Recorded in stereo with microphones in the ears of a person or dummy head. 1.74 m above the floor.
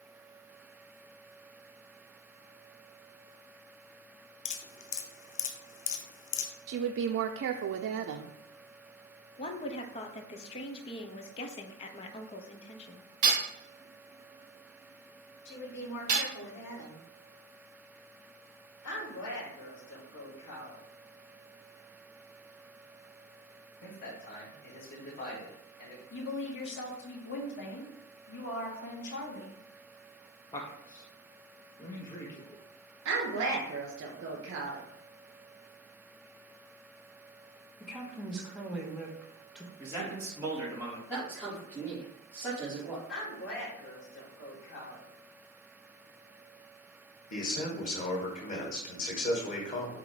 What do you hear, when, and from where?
4.5 s dripping: 40° left (ahead or behind), 0.8 m
6.7 s a woman speaking: 60° right (ahead or behind), 0.5 m
9.4 s a woman speaking: 30° left (ahead or behind), 0.9 m
13.2 s hammering: 45° right (ahead or behind), 3 m
15.4 s a woman speaking: 70° left (ahead or behind), 1.9 m
18.8 s a woman speaking: 80° left, 2.5 m
23.8 s a man speaking: 50° left (ahead or behind), 3 m
26.1 s a woman speaking: 70° left (ahead or behind), 2 m
30.5 s a man speaking: 20° left (ahead or behind), 1.0 m
33.0 s a woman speaking: 65° right (ahead or behind), 2 m
37.8 s a woman speaking: centre (ahead or behind), 1.5 m
39.8 s a man speaking: 15° right (ahead or behind), 2.5 m
41.1 s a man speaking: 5° right (ahead or behind), 2.5 m
43.1 s a woman speaking: 60° left (ahead or behind), 2.5 m
47.3 s a man speaking: 50° left (ahead or behind), 1.8 m